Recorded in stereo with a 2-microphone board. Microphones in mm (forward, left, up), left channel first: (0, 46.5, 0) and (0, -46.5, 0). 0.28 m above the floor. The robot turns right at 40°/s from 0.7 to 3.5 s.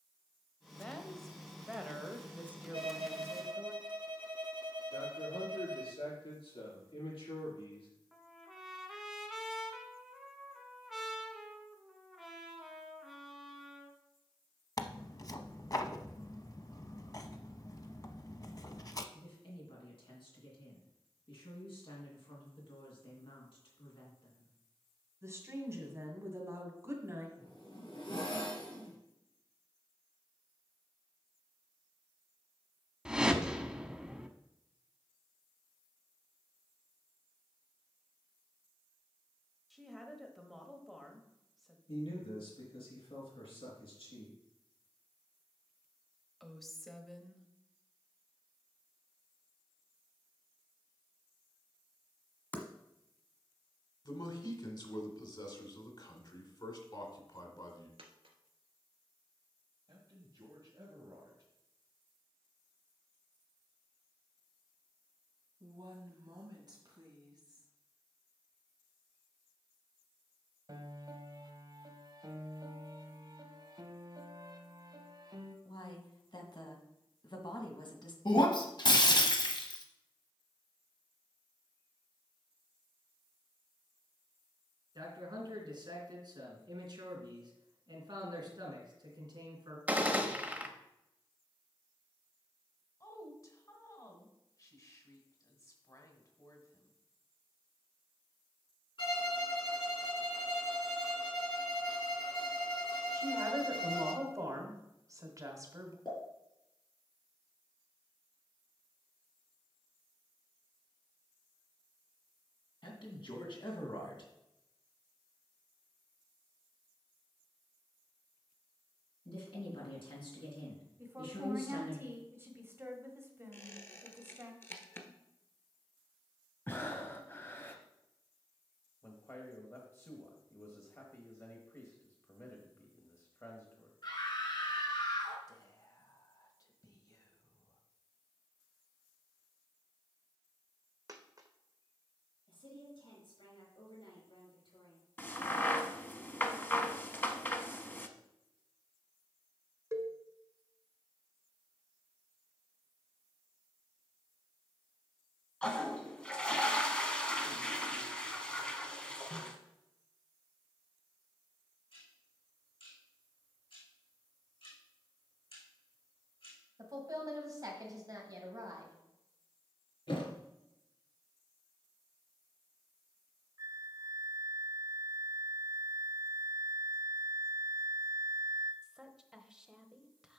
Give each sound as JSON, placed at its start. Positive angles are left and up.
{"t": 0.8, "sound": "a woman speaking", "side_deg": 10, "distance_m": 1.0}
{"t": 2.7, "sound": "a violin", "azimuth_deg": -90, "distance_m": 0.9}
{"t": 4.9, "sound": "a man speaking", "side_deg": 75, "distance_m": 5.0}
{"t": 8.1, "sound": "a trumpet", "side_deg": 0, "distance_m": 1.2}
{"t": 14.8, "sound": "tearing paper", "side_deg": 40, "distance_m": 0.7}
{"t": 19.1, "sound": "a woman speaking", "side_deg": 65, "distance_m": 3.5}
{"t": 25.2, "sound": "a woman speaking", "side_deg": -30, "distance_m": 2.0}
{"t": 27.4, "sound": "a zipper", "side_deg": 60, "distance_m": 3.0}
{"t": 33.0, "sound": "a whoosh", "side_deg": -10, "distance_m": 0.8}
{"t": 39.7, "sound": "a woman speaking", "side_deg": 0, "distance_m": 1.1}
{"t": 41.9, "sound": "a man speaking", "side_deg": 70, "distance_m": 4.0}
{"t": 46.4, "sound": "a woman speaking", "side_deg": 0, "distance_m": 1.0}
{"t": 52.5, "sound": "typing on a keyboard", "side_deg": 20, "distance_m": 1.3}
{"t": 54.0, "sound": "a man speaking", "side_deg": 50, "distance_m": 2.0}
{"t": 58.0, "sound": "a dropped coin", "side_deg": -80, "distance_m": 1.2}
{"t": 59.9, "sound": "a man speaking", "side_deg": -45, "distance_m": 2.0}
{"t": 65.6, "sound": "a woman speaking", "side_deg": -50, "distance_m": 1.9}
{"t": 70.7, "sound": "a piano", "side_deg": -50, "distance_m": 0.7}
{"t": 75.7, "sound": "a woman speaking", "side_deg": 55, "distance_m": 1.8}
{"t": 78.2, "sound": "breaking glass", "side_deg": 55, "distance_m": 1.2}
{"t": 85.0, "sound": "a man speaking", "side_deg": -55, "distance_m": 3.0}
{"t": 89.9, "sound": "a gunshot", "side_deg": -15, "distance_m": 1.0}
{"t": 93.0, "sound": "a woman speaking", "side_deg": 40, "distance_m": 2.0}
{"t": 99.0, "sound": "a violin", "side_deg": 65, "distance_m": 3.0}
{"t": 103.1, "sound": "a woman speaking", "side_deg": -40, "distance_m": 1.7}
{"t": 106.0, "sound": "a pop", "side_deg": 55, "distance_m": 4.0}
{"t": 112.8, "sound": "a man speaking", "side_deg": 60, "distance_m": 2.5}
{"t": 119.2, "sound": "a woman speaking", "side_deg": 65, "distance_m": 4.0}
{"t": 121.0, "sound": "a woman speaking", "side_deg": -25, "distance_m": 1.4}
{"t": 123.5, "sound": "a squeak", "side_deg": 25, "distance_m": 1.0}
{"t": 126.7, "sound": "breathing", "side_deg": 25, "distance_m": 1.0}
{"t": 129.0, "sound": "a man speaking", "side_deg": 30, "distance_m": 1.2}
{"t": 134.0, "sound": "a scream", "side_deg": 55, "distance_m": 3.5}
{"t": 135.5, "sound": "whispering", "side_deg": 40, "distance_m": 1.4}
{"t": 141.1, "sound": "a dropped coin", "side_deg": -45, "distance_m": 1.1}
{"t": 142.5, "sound": "a woman speaking", "side_deg": 70, "distance_m": 5.0}
{"t": 145.2, "sound": "a crack", "side_deg": 20, "distance_m": 0.7}
{"t": 149.9, "sound": "a cowbell", "side_deg": -30, "distance_m": 1.0}
{"t": 155.6, "sound": "a toilet flushing", "side_deg": 10, "distance_m": 1.0}
{"t": 161.9, "sound": "ticking", "side_deg": 85, "distance_m": 5.5}
{"t": 166.8, "sound": "a woman speaking", "side_deg": -40, "distance_m": 2.0}
{"t": 170.1, "sound": "a thud", "side_deg": 60, "distance_m": 1.9}
{"t": 173.6, "sound": "a flute", "side_deg": -40, "distance_m": 1.1}
{"t": 178.8, "sound": "a woman speaking", "side_deg": -5, "distance_m": 1.0}